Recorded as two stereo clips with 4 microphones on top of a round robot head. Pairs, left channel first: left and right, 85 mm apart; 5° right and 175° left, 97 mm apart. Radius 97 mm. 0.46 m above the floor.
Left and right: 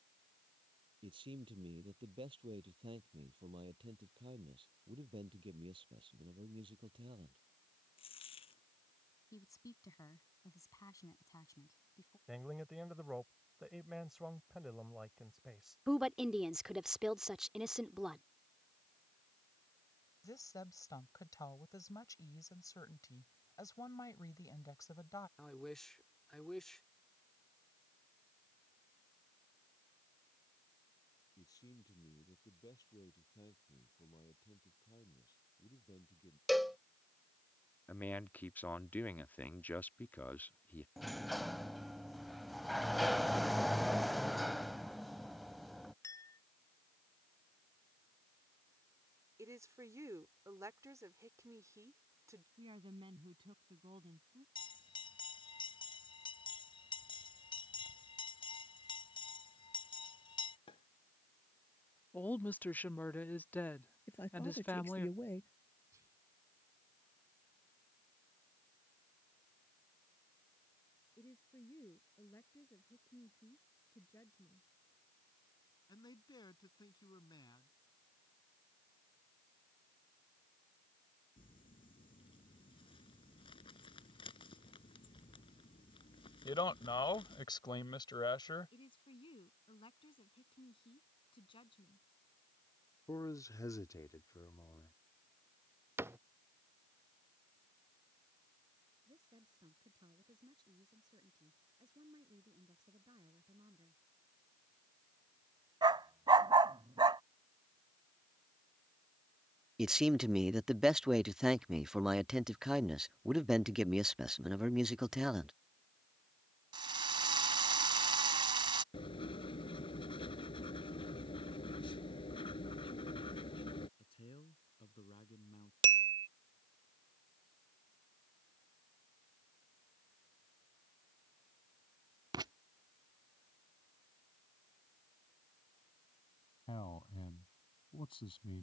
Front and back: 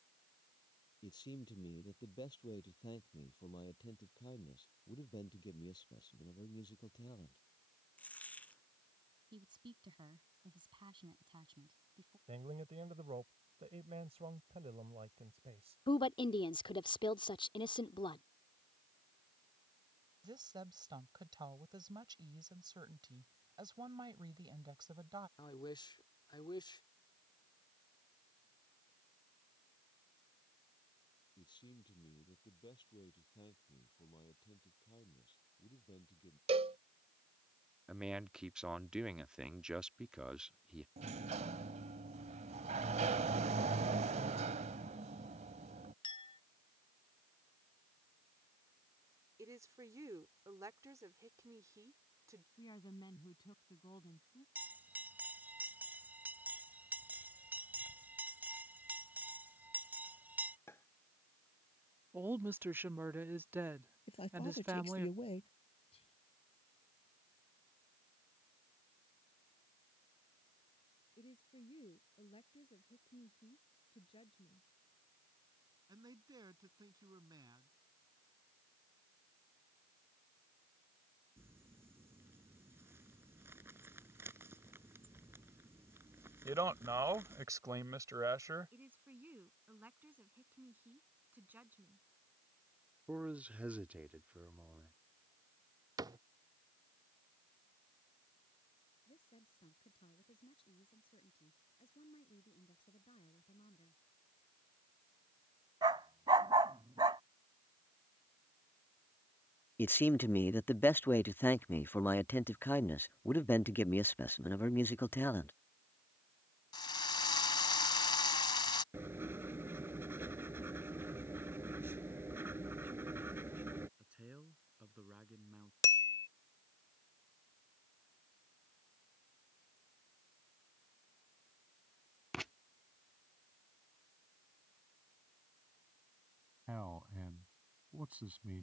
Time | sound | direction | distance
1.0 | a man speaking | 55° right | ?
8.0 | a dropped coin | 70° left | ?
9.3 | a woman speaking | 140° left | ?
12.3 | a man speaking | 175° right | ?
15.9 | a woman speaking | 5° right | ?
20.2 | a woman speaking | 135° left | ?
25.4 | a man speaking | 5° left | ?
31.4 | a man speaking | 35° left | ?
36.5 | a cowbell | straight behind | ?
37.9 | a man speaking | 110° left | ?
41.0 | a sliding door | straight behind | ?
46.0 | a clink | 30° left | ?
49.4 | a woman speaking | 135° right | ?
52.6 | a woman speaking | 55° right | ?
54.5 | a bell | 105° left | ?
60.7 | a pop | 60° left | ?
62.1 | a woman speaking | 135° left | ?
64.1 | a man speaking | 20° left | ?
65.9 | whispering | 30° right | ?
71.2 | a woman speaking | 25° left | ?
75.9 | a man speaking | 130° left | ?
81.4 | crumpling | 110° left | ?
86.5 | a man speaking | 120° left | ?
88.7 | a woman speaking | 105° left | ?
93.1 | a man speaking | 105° left | ?
96.0 | a cupboard door | 145° right | ?
99.1 | a woman speaking | 40° right | ?
105.8 | a dog barking | 125° right | ?
109.8 | a man speaking | 15° right | ?
116.7 | a drill | 55° right | ?
118.9 | writing | 110° left | ?
124.0 | a man speaking | 100° left | ?
125.8 | a bell | 65° right | ?
132.3 | writing | 90° right | ?
136.7 | a man speaking | 100° left | ?